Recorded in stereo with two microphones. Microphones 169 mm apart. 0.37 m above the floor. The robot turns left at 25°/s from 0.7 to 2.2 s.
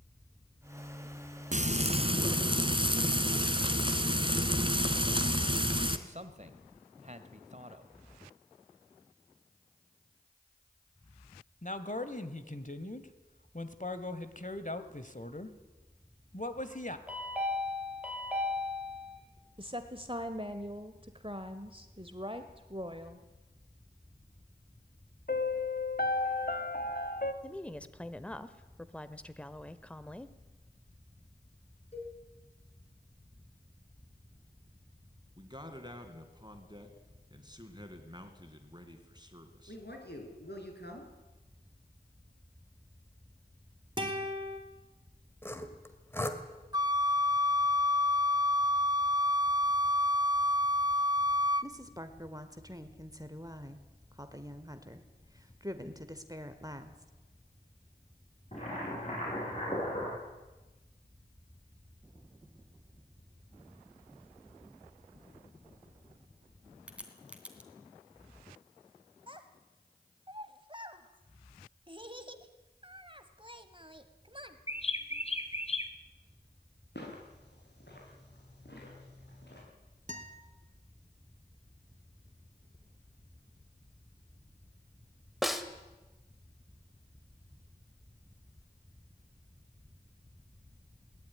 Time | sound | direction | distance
1.5 | frying | 45° right (ahead or behind) | 1.4 m
6.1 | a man speaking | 45° right (ahead or behind) | 1.7 m
11.6 | a man speaking | 50° left (ahead or behind) | 1.6 m
17.1 | a chime | 10° right (ahead or behind) | 5 m
19.6 | a woman speaking | 30° right (ahead or behind) | 1.2 m
25.3 | a piano | 60° left (ahead or behind) | 1.3 m
27.4 | a woman speaking | 5° left (ahead or behind) | 1.1 m
31.9 | a cowbell | 35° left (ahead or behind) | 5.5 m
35.4 | a man speaking | 25° right (ahead or behind) | 3 m
39.7 | a man speaking | 75° left (ahead or behind) | 5 m
44.0 | a guitar | 25° right (ahead or behind) | 3.5 m
45.4 | sawing | 15° left (ahead or behind) | 1.9 m
46.7 | a flute | 25° right (ahead or behind) | 0.5 m
51.6 | a woman speaking | 20° right (ahead or behind) | 1.3 m
58.5 | boiling | 40° left (ahead or behind) | 8.5 m
66.9 | a crack | 5° right (ahead or behind) | 2.5 m
69.3 | a child speaking | 30° right (ahead or behind) | 1.3 m
74.7 | a bird | 35° left (ahead or behind) | 1.4 m
77.0 | footsteps | 90° left | 8.5 m
80.1 | a guitar | 45° right (ahead or behind) | 2 m
85.4 | a snare drum | centre (ahead or behind) | 1.8 m